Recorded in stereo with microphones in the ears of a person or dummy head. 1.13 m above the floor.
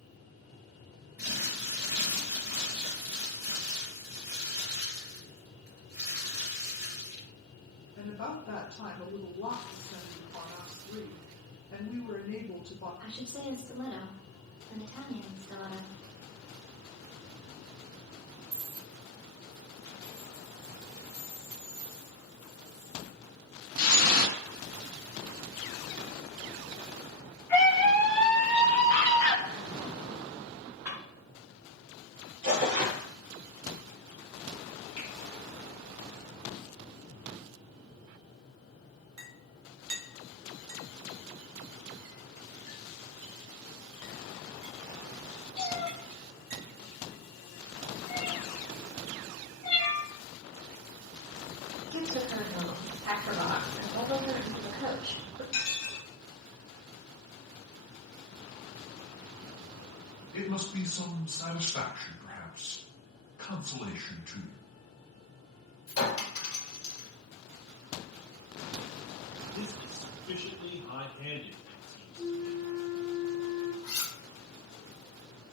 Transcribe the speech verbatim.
And about that time, a little lock descended upon us three, and we were enabled to buck. I should say in stiletto, an Italian stiletto. Took her home, packed her box, and folded her into the coach. It must be some satisfaction, perhaps. Consolation, too. This is sufficiently high-handed.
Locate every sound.
1.2 s crumpling: 20° right (ahead or behind), 1.5 m
8.0 s a woman speaking: 25° left (ahead or behind), 0.8 m
13.0 s a woman speaking: 10° right (ahead or behind), 1.1 m
18.5 s a dropped coin: centre (ahead or behind), 1.2 m
23.8 s dripping: 60° left (ahead or behind), 0.6 m
27.5 s a scream: 5° left (ahead or behind), 0.5 m
30.9 s a drawer: 10° right (ahead or behind), 0.8 m
32.4 s tearing paper: 40° right (ahead or behind), 0.6 m
35.0 s a finger snap: 30° left (ahead or behind), 1.4 m
39.2 s a clink: 65° right (ahead or behind), 0.6 m
45.6 s a cat meowing: 40° left (ahead or behind), 1.5 m
51.9 s a woman speaking: 60° right (ahead or behind), 0.6 m
55.5 s dishes clattering: 75° left (ahead or behind), 0.7 m
60.3 s a man speaking: 40° left (ahead or behind), 1.5 m
65.9 s a clink: 70° left (ahead or behind), 1.1 m
69.5 s a man speaking: 60° left (ahead or behind), 1.1 m
72.2 s a flute: 25° left (ahead or behind), 1.3 m
73.8 s cutlery clinking: 65° left (ahead or behind), 0.6 m